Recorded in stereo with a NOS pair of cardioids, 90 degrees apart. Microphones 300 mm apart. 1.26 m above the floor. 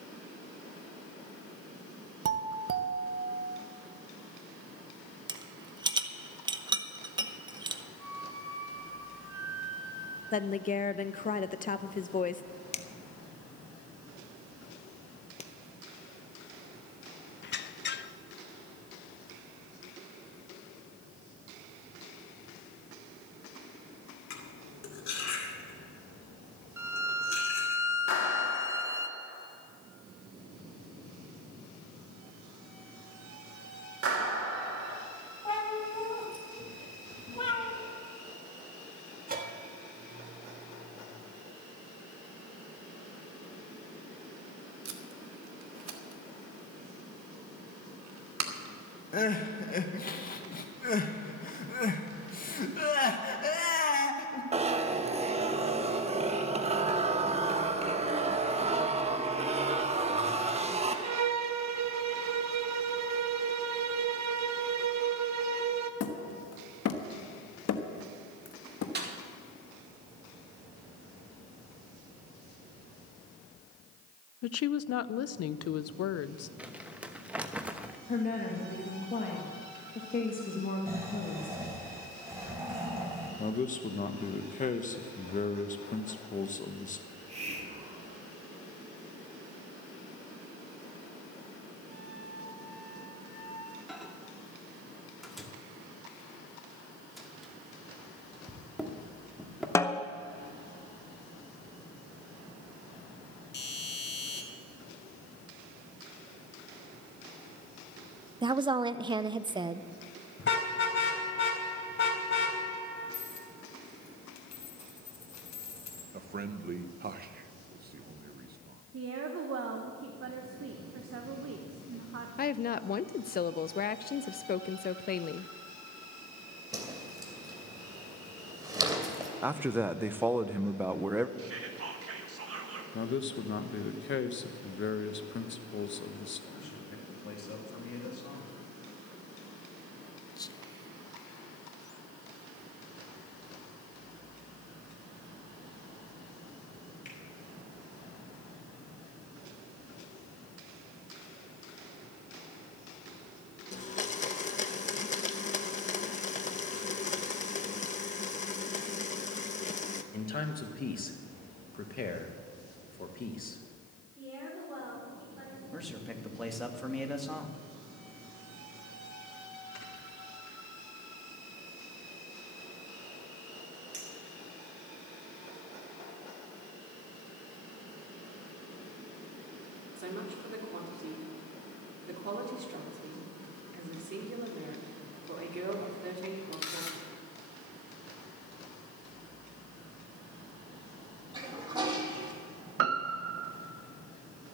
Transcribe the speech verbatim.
Suddenly, Garabin cried at the top of his voice. But she was not listening to his words. Her manner had become quiet. Her face was more composed. Now this would not be the case if the various principles of this That was all Aunt Hannah had said. A friendly hush was the only response. The air of a well will keep butter sweet for several weeks in hot. I have not wanted syllables where actions have spoken so plainly. After that, they followed him about wherever. Now this would not be the case if the various principles of this place up for me in this song. In times of peace, prepare for peace. Mercer picked the place up for me at a song. So much for the quantity. The quality strikes me as a singular merit for a girl of thirteen or fourteen.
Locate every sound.
2.2 s a doorbell: 55° right, 1.1 m
5.3 s a rattle: 15° right, 0.8 m
8.0 s a flute: 50° right, 3.5 m
10.3 s a woman speaking: 25° left, 0.7 m
12.7 s a finger snap: 25° left, 0.7 m
17.4 s a squeak: 40° left, 0.6 m
24.3 s cutlery clinking: 65° left, 2.5 m
26.8 s a violin: 10° right, 1.0 m
28.1 s a clap: 60° left, 2.5 m
34.0 s a clap: 45° right, 4.5 m
35.5 s a cat meowing: 15° left, 3.5 m
39.3 s a bell: 30° right, 1.6 m
44.9 s tape being pulled: 65° right, 1.6 m
49.1 s crying: 30° left, 1.3 m
54.5 s a zipper: 20° right, 1.0 m
61.0 s a violin: 65° right, 1.0 m
66.0 s hammering: 55° left, 1.3 m
69.0 s a snare drum: 35° right, 2.5 m
74.4 s a woman speaking: 55° left, 0.6 m
76.6 s crumpling: 5° right, 0.9 m
78.1 s a woman speaking: 30° left, 2.0 m
80.9 s snoring: 10° right, 3.5 m
83.4 s a man speaking: 25° left, 1.2 m
87.1 s a hiss: 20° right, 2 m
91.9 s a flute: 5° left, 4 m
93.9 s a microwave: straight ahead, 1.8 m
99.8 s a snare drum: 10° left, 0.7 m
103.5 s a doorbell: 35° left, 2.5 m
108.4 s a woman speaking: 15° right, 0.6 m
110.4 s a car horn: 40° left, 3.5 m
113.1 s a dropped coin: 65° left, 3.5 m
116.1 s a man speaking: 30° right, 1.0 m
118.9 s a woman speaking: 50° right, 1.5 m
122.4 s a woman speaking: 30° left, 0.5 m
126.7 s a whoosh: 15° right, 2.5 m
129.4 s a man speaking: 5° right, 0.7 m
131.4 s whispering: 50° right, 1.7 m
132.9 s a man speaking: 40° left, 1.1 m
136.5 s a man speaking: 50° left, 3 m
140.4 s whispering: 15° left, 0.5 m
147.1 s a finger snap: 25° left, 6 m
153.7 s a blender: 25° left, 0.9 m
160.1 s a man speaking: 30° left, 1.6 m
164.2 s a woman speaking: 5° right, 5 m
165.7 s a man speaking: straight ahead, 2 m
169.8 s snoring: 60° left, 3.5 m
173.9 s a clink: 25° right, 6 m
180.0 s a woman speaking: 35° right, 3.5 m
186.5 s a camera shutter: 50° left, 2.5 m
191.3 s a toilet flushing: 15° right, 2.5 m
192.8 s a piano: 50° right, 0.9 m